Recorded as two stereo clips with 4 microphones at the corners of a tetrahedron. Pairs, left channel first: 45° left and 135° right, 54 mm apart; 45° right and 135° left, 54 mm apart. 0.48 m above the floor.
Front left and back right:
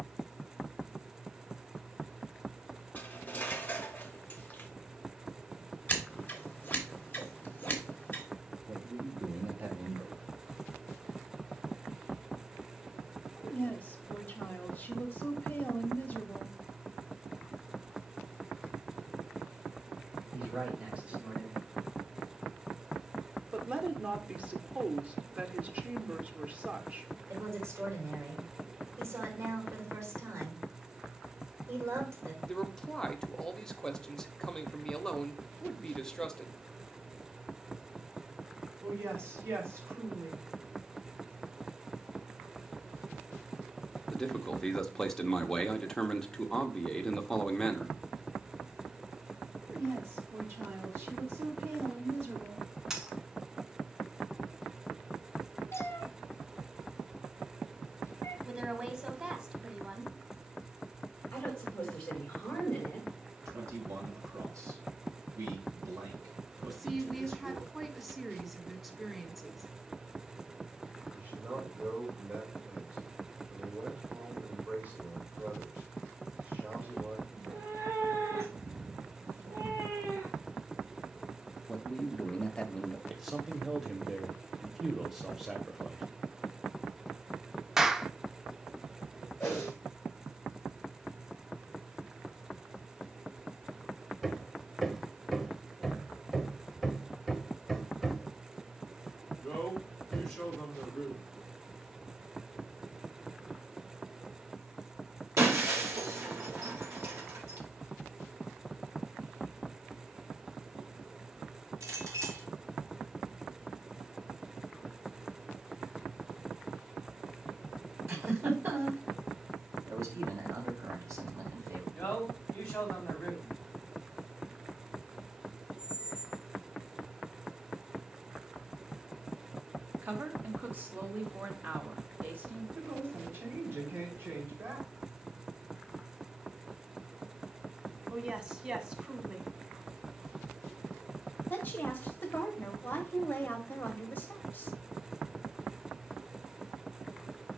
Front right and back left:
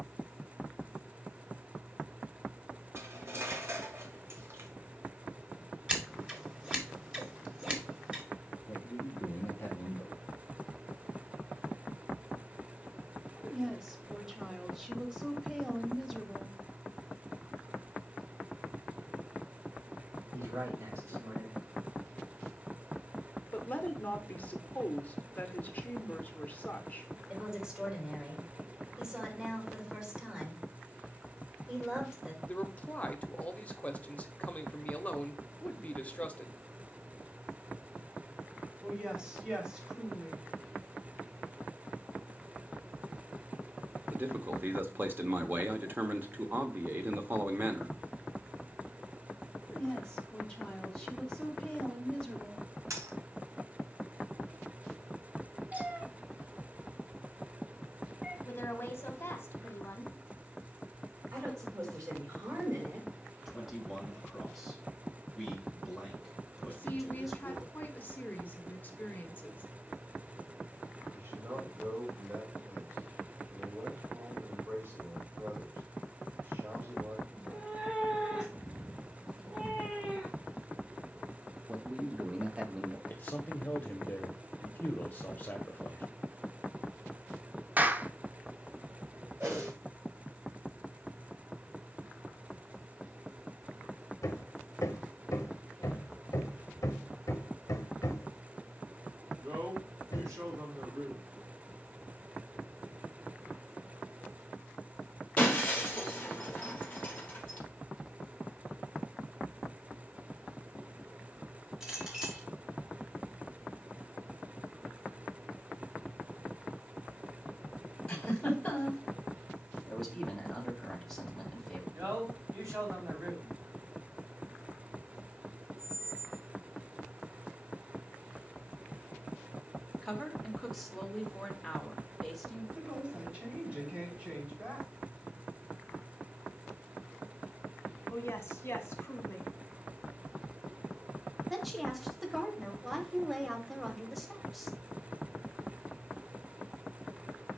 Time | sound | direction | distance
3.0 | cutlery clinking | 100° left | 1.1 m
5.9 | scissors | 80° left | 1.8 m
8.7 | a man speaking | 80° right | 3 m
13.4 | a woman speaking | 65° left | 1.4 m
20.3 | a man speaking | 160° left | 3 m
23.5 | a woman speaking | 90° right | 1.1 m
27.3 | a woman speaking | 150° right | 3.5 m
32.4 | a man speaking | 25° right | 0.8 m
38.8 | a woman speaking | 150° right | 2.5 m
44.1 | a man speaking | 120° left | 0.9 m
49.6 | a woman speaking | 115° right | 2 m
52.9 | a dropped coin | 150° left | 1.2 m
55.7 | a cat meowing | 75° left | 0.9 m
58.5 | a woman speaking | 75° right | 1.5 m
61.3 | a woman speaking | 105° left | 5 m
63.5 | a man speaking | 135° right | 3.5 m
66.6 | a woman speaking | 50° right | 1.4 m
71.1 | a man speaking | 170° left | 2 m
77.3 | a cat meowing | 150° right | 1.7 m
81.7 | a man speaking | 100° left | 0.8 m
83.1 | a man speaking | 60° right | 1.0 m
87.8 | a clap | 155° left | 0.5 m
89.4 | a whoosh | 105° left | 5 m
94.2 | hammering | 45° right | 0.7 m
99.4 | a man speaking | 120° left | 4.5 m
105.4 | breaking glass | 105° right | 3.5 m
111.8 | a clink | 145° right | 3.5 m
118.1 | a giggle | 115° right | 3 m
119.8 | a man speaking | 125° right | 2.5 m
122.0 | a man speaking | 120° left | 5.5 m
125.8 | a squeak | 150° left | 3 m
130.0 | a woman speaking | 130° right | 1.4 m
132.8 | a woman speaking | 160° right | 2.5 m
138.1 | a woman speaking | 70° right | 1.5 m
141.5 | a woman speaking | 45° left | 1.1 m